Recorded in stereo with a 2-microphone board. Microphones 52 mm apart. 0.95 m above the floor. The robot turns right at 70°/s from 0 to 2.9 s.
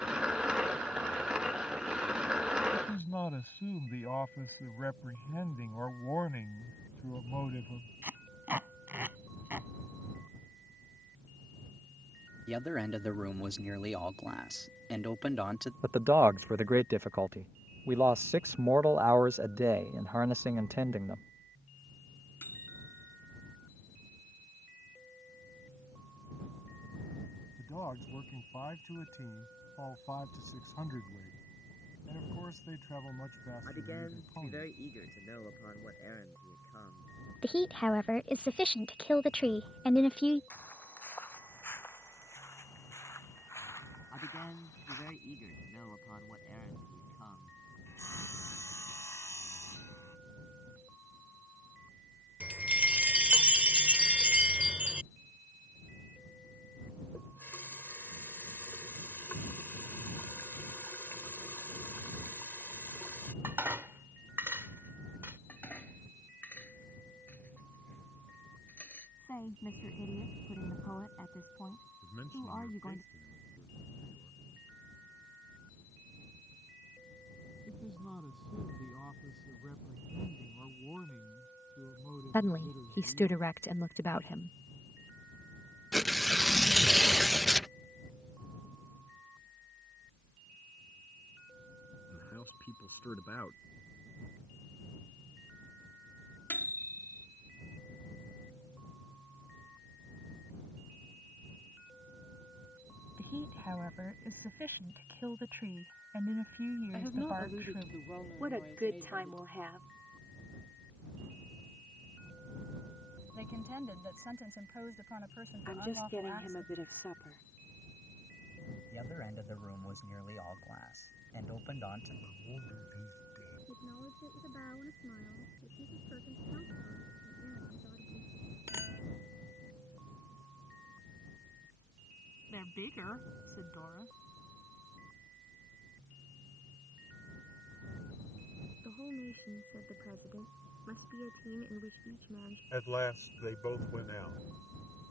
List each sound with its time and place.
2.7 s a man speaking: 25° left (ahead or behind); by 7.9 s 40° left (ahead or behind)
8.0 s tape being pulled: 35° right (ahead or behind)
12.5 s a man speaking: 5° right (ahead or behind)
15.8 s a man speaking: 50° right (ahead or behind)
22.4 s a microwave: 45° left (ahead or behind)
27.6 s a man speaking: 80° left
33.6 s a man speaking: 75° left (ahead or behind)
37.4 s a woman speaking: 20° left (ahead or behind)
40.5 s footsteps: 30° left (ahead or behind); by 45.1 s 75° left (ahead or behind)
44.1 s a man speaking: 25° left (ahead or behind)
47.9 s sawing: 60° left (ahead or behind)
52.4 s a chime: 25° right (ahead or behind)
57.1 s a running tap: 40° left (ahead or behind)
63.4 s dishes clattering: 50° right (ahead or behind)
65.5 s dishes clattering: 30° left (ahead or behind)
69.2 s a woman speaking: 40° left (ahead or behind)
72.0 s a man speaking: 60° left (ahead or behind)
77.7 s a man speaking: 5° left (ahead or behind)
82.3 s a woman speaking: 55° left (ahead or behind)
85.9 s tearing paper: 5° left (ahead or behind)
92.1 s a man speaking: 40° left (ahead or behind)
96.5 s a microwave: 45° left (ahead or behind)
103.2 s a woman speaking: 45° right (ahead or behind)
106.9 s a woman speaking: 20° left (ahead or behind)
108.4 s a woman speaking: 40° right (ahead or behind)
113.3 s a woman speaking: 55° right (ahead or behind)
115.7 s a woman speaking: 50° left (ahead or behind)
118.9 s a man speaking: 70° left (ahead or behind)
122.2 s a man speaking: 80° left
123.7 s a woman speaking: 65° left (ahead or behind)
128.7 s a clink: 75° right (ahead or behind)
132.5 s a woman speaking: 50° left (ahead or behind)
138.8 s a woman speaking: 40° right (ahead or behind)
142.7 s a man speaking: 75° left (ahead or behind)